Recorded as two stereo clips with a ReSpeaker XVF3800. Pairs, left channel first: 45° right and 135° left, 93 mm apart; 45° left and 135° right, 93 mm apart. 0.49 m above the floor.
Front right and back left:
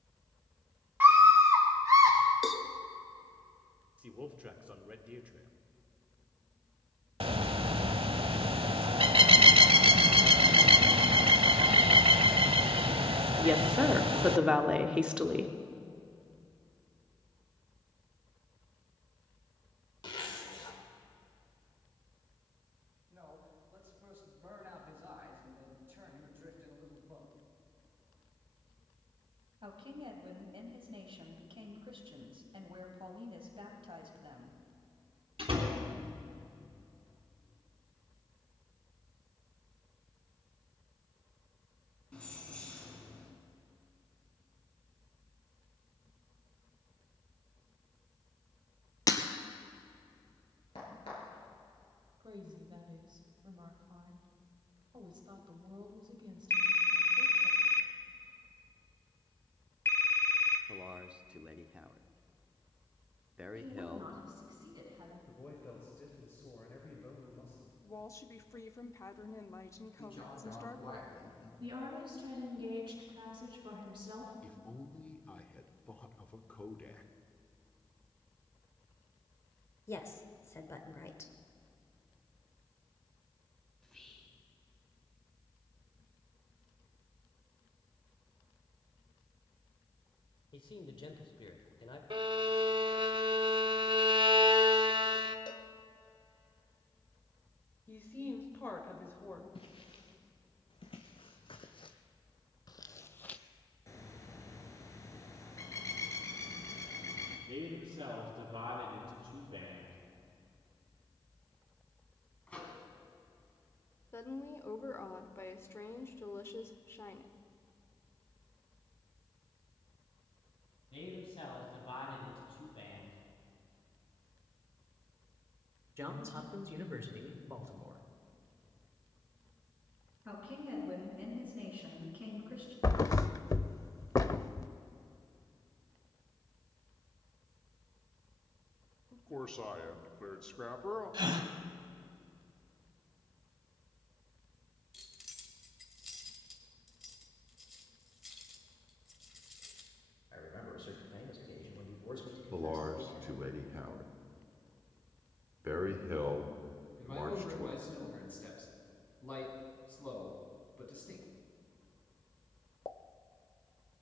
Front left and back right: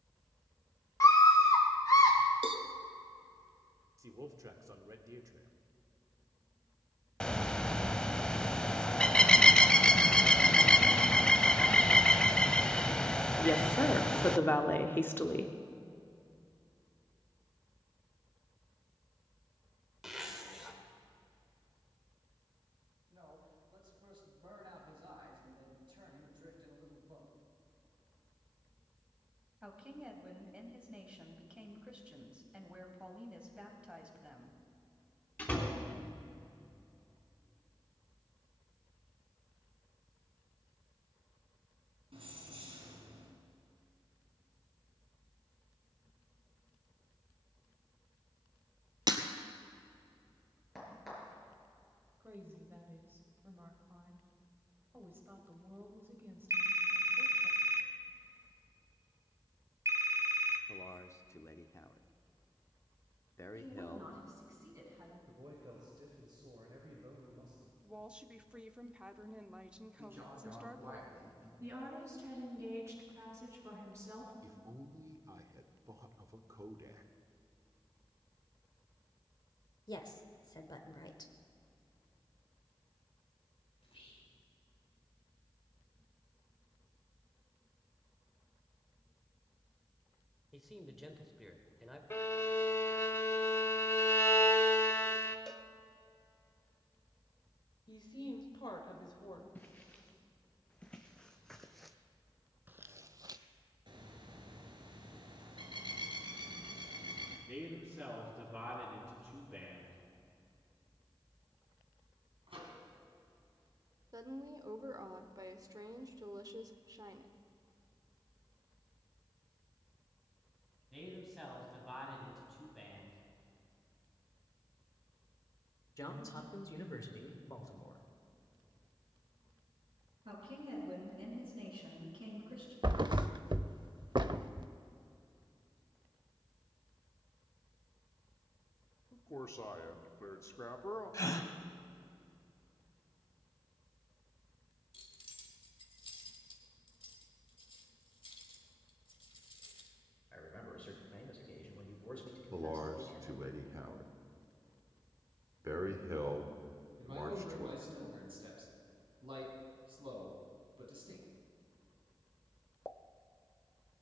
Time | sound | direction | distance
1.0 | a scream | 80° left | 1.5 m
2.4 | a cowbell | 135° right | 1.2 m
4.0 | a man speaking | 160° right | 1.3 m
7.2 | a bird | 125° left | 0.5 m
13.4 | a woman speaking | 75° left | 1.0 m
20.0 | a zipper | 50° right | 1.8 m
23.1 | a man speaking | 160° right | 4 m
29.6 | a woman speaking | 150° left | 2.5 m
35.4 | a door slam | 120° left | 3.5 m
42.1 | keys jangling | 120° right | 3 m
49.1 | breaking glass | 95° right | 1.3 m
50.8 | a crack | 45° right | 7 m
52.2 | a woman speaking | 160° left | 2.5 m
56.5 | a phone ringing | 95° right | 1.0 m
60.7 | a man speaking | 70° left | 0.8 m
63.5 | a woman speaking | 175° left | 5 m
65.3 | a man speaking | 105° right | 2 m
67.8 | a woman speaking | 65° right | 0.8 m
70.0 | a man speaking | 70° right | 5 m
71.6 | a woman speaking | 170° left | 5 m
74.4 | a man speaking | 115° right | 1.2 m
79.9 | a woman speaking | 10° left | 1.3 m
83.8 | whispering | 35° left | 4.5 m
90.5 | a man speaking | 45° right | 1.4 m
92.1 | a violin | 110° left | 0.7 m
95.5 | a cowbell | 40° right | 0.7 m
97.9 | a woman speaking | 20° left | 1.9 m
99.5 | footsteps | 25° right | 2.5 m
103.9 | a bird | 100° right | 1.6 m
107.5 | a man speaking | 155° left | 5.5 m
112.5 | a microwave | 120° right | 3 m
114.1 | a woman speaking | 100° right | 1.1 m
120.9 | a man speaking | 45° right | 3 m
126.0 | a man speaking | 85° left | 1.7 m
130.2 | a woman speaking | 155° right | 7 m
132.8 | a thud | 100° right | 0.6 m
139.1 | a man speaking | 30° left | 1.1 m
141.1 | a gasp | 100° left | 1.1 m
144.9 | keys jangling | 50° left | 1.7 m
150.3 | a man speaking | 25° right | 2.5 m
152.5 | a man speaking | 175° right | 1.5 m
157.0 | a man speaking | 115° right | 4.5 m
162.8 | a pop | 15° right | 0.6 m